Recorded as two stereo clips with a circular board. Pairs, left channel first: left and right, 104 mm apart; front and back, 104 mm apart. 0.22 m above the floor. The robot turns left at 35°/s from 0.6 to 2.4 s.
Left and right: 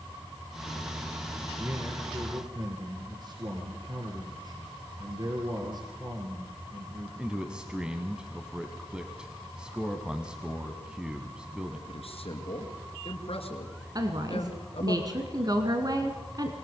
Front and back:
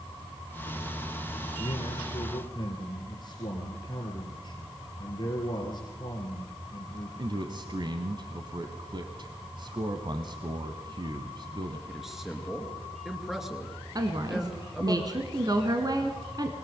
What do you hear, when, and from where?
1.6 s a man speaking: 15° right, 3.5 m; by 7.1 s 45° right, 3.5 m
7.2 s a man speaking: 170° right, 1.4 m
11.9 s a man speaking: 90° left, 3.5 m
13.9 s a woman speaking: 135° right, 2.0 m